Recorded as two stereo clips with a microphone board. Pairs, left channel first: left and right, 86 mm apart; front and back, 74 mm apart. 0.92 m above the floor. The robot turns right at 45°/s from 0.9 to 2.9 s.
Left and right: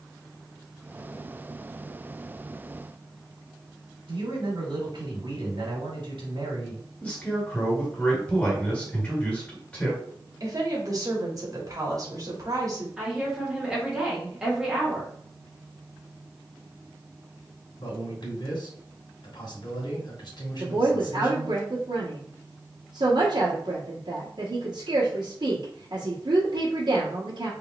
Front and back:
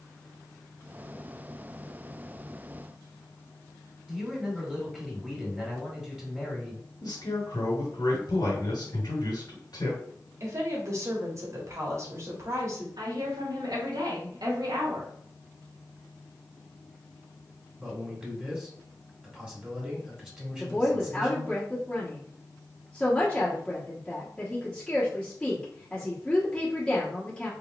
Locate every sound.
4.1 s a man speaking: 90° right, 1.9 m
7.0 s a man speaking: 10° left, 1.9 m
10.4 s a woman speaking: 135° right, 1.6 m
13.0 s a woman speaking: 170° right, 1.8 m
17.8 s a man speaking: 100° left, 2 m
20.6 s a woman speaking: 80° right, 1.2 m